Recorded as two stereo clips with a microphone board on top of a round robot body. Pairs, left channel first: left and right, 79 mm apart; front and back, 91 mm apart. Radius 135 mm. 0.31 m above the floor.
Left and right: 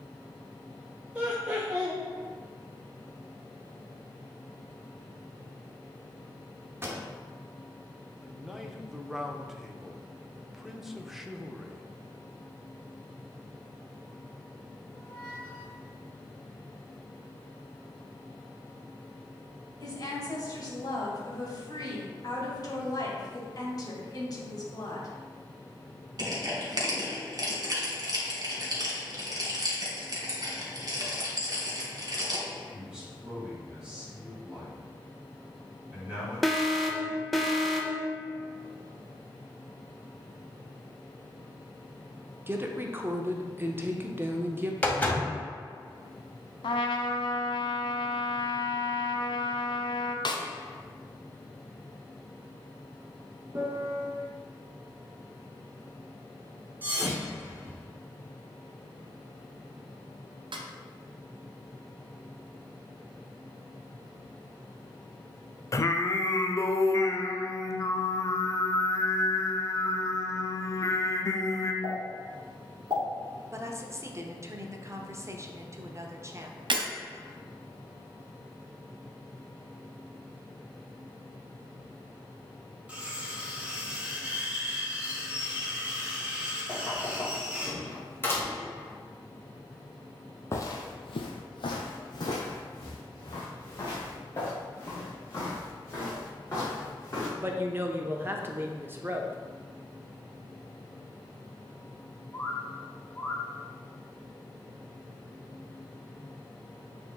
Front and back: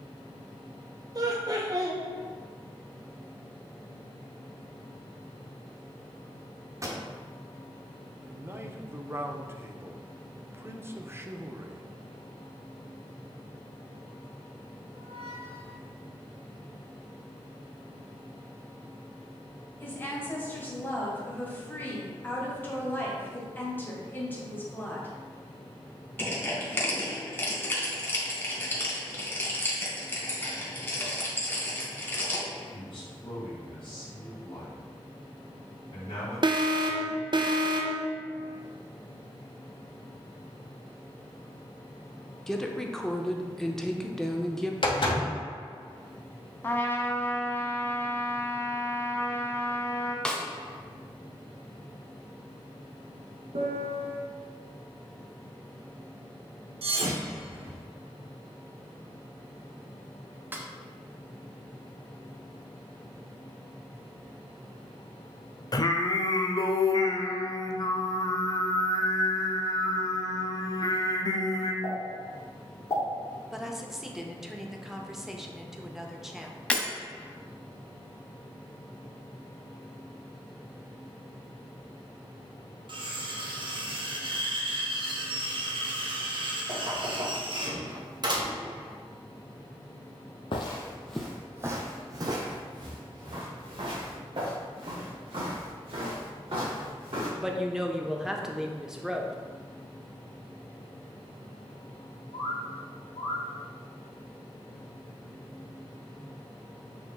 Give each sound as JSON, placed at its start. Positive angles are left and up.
{"t": 1.1, "sound": "laughter", "azimuth_deg": -160, "distance_m": 1.1}
{"t": 6.8, "sound": "a pop", "azimuth_deg": -140, "distance_m": 1.4}
{"t": 8.2, "sound": "a man speaking", "azimuth_deg": -175, "distance_m": 0.9}
{"t": 14.9, "sound": "a squeak", "azimuth_deg": 155, "distance_m": 3.0}
{"t": 19.8, "sound": "a woman speaking", "azimuth_deg": 65, "distance_m": 2.5}
{"t": 26.2, "sound": "crushing", "azimuth_deg": -60, "distance_m": 2.5}
{"t": 32.7, "sound": "a man speaking", "azimuth_deg": -10, "distance_m": 2.5}
{"t": 36.4, "sound": "an alarm", "azimuth_deg": 180, "distance_m": 1.0}
{"t": 42.5, "sound": "a woman speaking", "azimuth_deg": -80, "distance_m": 0.9}
{"t": 44.8, "sound": "a door slam", "azimuth_deg": 20, "distance_m": 2.0}
{"t": 46.6, "sound": "a trumpet", "azimuth_deg": 70, "distance_m": 0.5}
{"t": 50.2, "sound": "a snare drum", "azimuth_deg": 80, "distance_m": 1.0}
{"t": 53.5, "sound": "a piano", "azimuth_deg": -160, "distance_m": 0.7}
{"t": 56.8, "sound": "a thud", "azimuth_deg": -165, "distance_m": 1.3}
{"t": 60.5, "sound": "a snare drum", "azimuth_deg": -110, "distance_m": 0.7}
{"t": 65.7, "sound": "singing", "azimuth_deg": 40, "distance_m": 0.7}
{"t": 71.8, "sound": "a pop", "azimuth_deg": -55, "distance_m": 2.5}
{"t": 73.5, "sound": "a woman speaking", "azimuth_deg": -95, "distance_m": 1.0}
{"t": 76.7, "sound": "breaking glass", "azimuth_deg": -80, "distance_m": 1.1}
{"t": 82.9, "sound": "cutlery clinking", "azimuth_deg": -165, "distance_m": 1.3}
{"t": 86.7, "sound": "knocking", "azimuth_deg": 150, "distance_m": 2.0}
{"t": 90.5, "sound": "footsteps", "azimuth_deg": 35, "distance_m": 0.6}
{"t": 97.4, "sound": "a woman speaking", "azimuth_deg": -100, "distance_m": 1.0}
{"t": 102.3, "sound": "a bird", "azimuth_deg": 20, "distance_m": 0.9}